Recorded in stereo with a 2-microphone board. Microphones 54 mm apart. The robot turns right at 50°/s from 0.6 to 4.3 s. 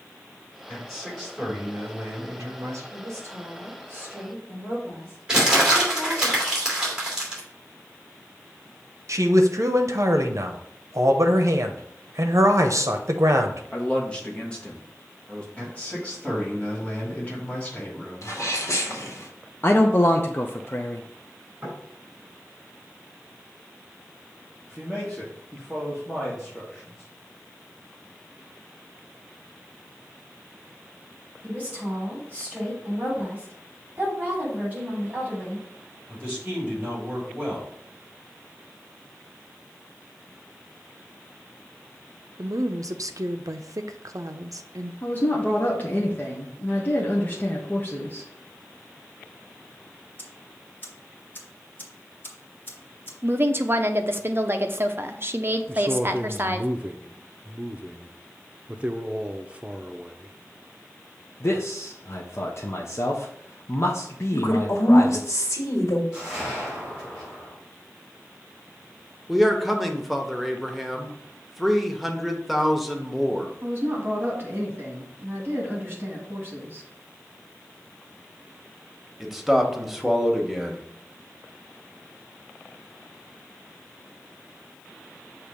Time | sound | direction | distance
0.7 | a man speaking | 165° left | 3.5 m
2.9 | a woman speaking | 85° right | 2.5 m
5.3 | crumpling | 15° right (ahead or behind) | 2.5 m
9.1 | a man speaking | 60° right (ahead or behind) | 0.8 m
13.7 | a man speaking | 20° left (ahead or behind) | 1.7 m
15.6 | a man speaking | 20° left (ahead or behind) | 2.5 m
18.2 | a sneeze | 65° left (ahead or behind) | 1.7 m
19.6 | a man speaking | 40° left (ahead or behind) | 0.6 m
21.6 | knocking | 30° right (ahead or behind) | 3.5 m
24.7 | a man speaking | centre (ahead or behind) | 1.7 m
31.4 | a woman speaking | 25° right (ahead or behind) | 3 m
36.1 | a man speaking | 20° right (ahead or behind) | 3 m
42.4 | a woman speaking | 80° right | 0.5 m
45.0 | a woman speaking | 35° left (ahead or behind) | 1.0 m
50.2 | ticking | 40° left (ahead or behind) | 1.5 m
53.2 | a woman speaking | 40° right (ahead or behind) | 0.6 m
55.7 | a man speaking | 20° right (ahead or behind) | 0.6 m
61.4 | a man speaking | 55° left (ahead or behind) | 0.7 m
64.3 | a woman speaking | 85° left | 1.9 m
66.1 | a whoosh | 15° right (ahead or behind) | 3 m
69.3 | a man speaking | 5° right (ahead or behind) | 0.9 m
73.6 | a woman speaking | 35° right (ahead or behind) | 2.5 m
79.2 | a man speaking | 5° right (ahead or behind) | 1.1 m